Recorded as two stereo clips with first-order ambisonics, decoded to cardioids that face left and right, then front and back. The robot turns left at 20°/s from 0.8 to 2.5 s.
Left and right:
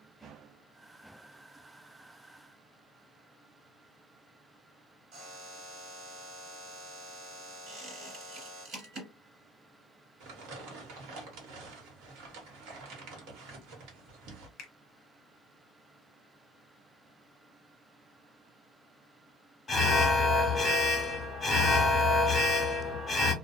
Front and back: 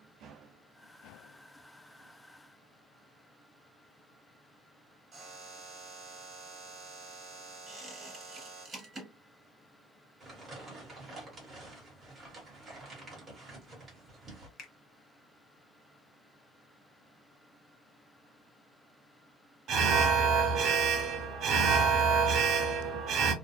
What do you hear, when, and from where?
5.1 s a buzzer: 120° right, 1.5 m
7.7 s a squeak: 120° right, 1.8 m
10.2 s crumpling: 105° right, 1.2 m
14.6 s a finger snap: 45° left, 0.7 m
19.7 s an alarm: 160° left, 0.6 m